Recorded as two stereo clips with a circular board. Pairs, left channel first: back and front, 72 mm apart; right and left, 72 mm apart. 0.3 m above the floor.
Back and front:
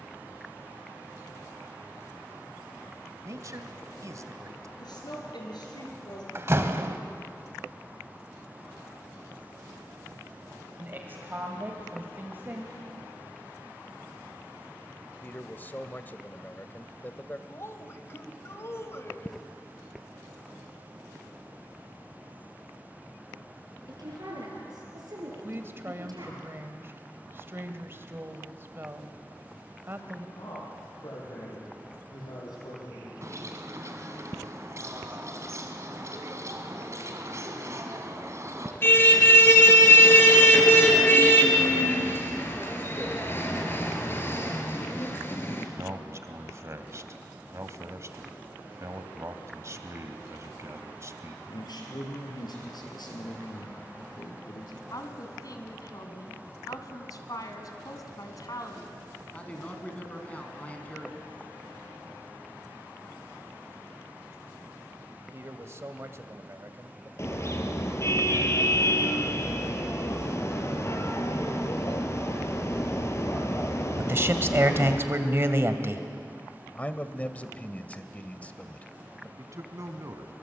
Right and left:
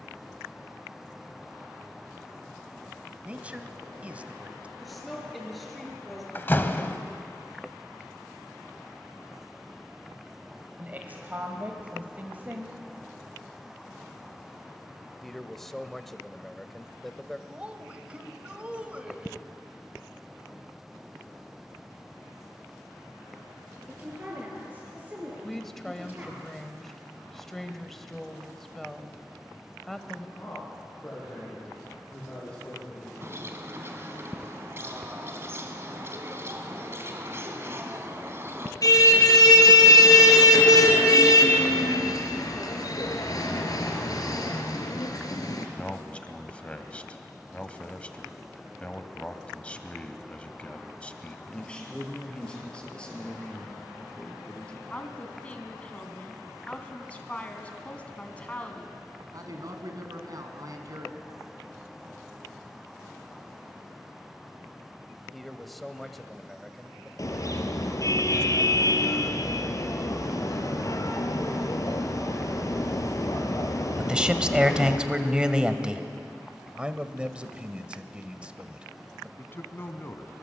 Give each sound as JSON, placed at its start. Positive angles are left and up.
{"t": 3.2, "sound": "a man speaking", "azimuth_deg": 25, "distance_m": 1.4}
{"t": 4.8, "sound": "a woman speaking", "azimuth_deg": 180, "distance_m": 6.0}
{"t": 6.3, "sound": "a door slam", "azimuth_deg": -40, "distance_m": 1.4}
{"t": 10.8, "sound": "a woman speaking", "azimuth_deg": 40, "distance_m": 1.7}
{"t": 15.2, "sound": "a man speaking", "azimuth_deg": -170, "distance_m": 1.0}
{"t": 17.5, "sound": "a woman speaking", "azimuth_deg": 155, "distance_m": 1.4}
{"t": 23.9, "sound": "a woman speaking", "azimuth_deg": 25, "distance_m": 6.5}
{"t": 25.4, "sound": "a woman speaking", "azimuth_deg": -5, "distance_m": 1.6}
{"t": 30.4, "sound": "a man speaking", "azimuth_deg": -165, "distance_m": 9.5}
{"t": 33.2, "sound": "a bird", "azimuth_deg": 40, "distance_m": 2.0}
{"t": 38.8, "sound": "a car horn", "azimuth_deg": -120, "distance_m": 3.0}
{"t": 45.8, "sound": "a man speaking", "azimuth_deg": -25, "distance_m": 1.6}
{"t": 51.5, "sound": "a man speaking", "azimuth_deg": -165, "distance_m": 5.0}
{"t": 54.9, "sound": "a woman speaking", "azimuth_deg": -160, "distance_m": 2.5}
{"t": 59.3, "sound": "a man speaking", "azimuth_deg": 110, "distance_m": 3.0}
{"t": 65.3, "sound": "a man speaking", "azimuth_deg": 0, "distance_m": 1.3}
{"t": 67.2, "sound": "a car horn", "azimuth_deg": -130, "distance_m": 2.5}
{"t": 74.0, "sound": "a man speaking", "azimuth_deg": 20, "distance_m": 1.6}
{"t": 76.8, "sound": "a man speaking", "azimuth_deg": 145, "distance_m": 1.1}
{"t": 79.4, "sound": "a man speaking", "azimuth_deg": -35, "distance_m": 2.0}